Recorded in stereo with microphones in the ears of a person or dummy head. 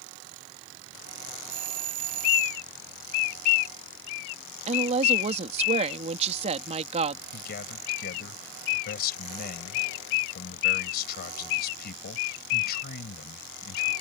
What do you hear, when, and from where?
1.5 s a doorbell: 80° right
4.7 s a woman speaking: 35° right (ahead or behind)
7.3 s a man speaking: 55° left (ahead or behind)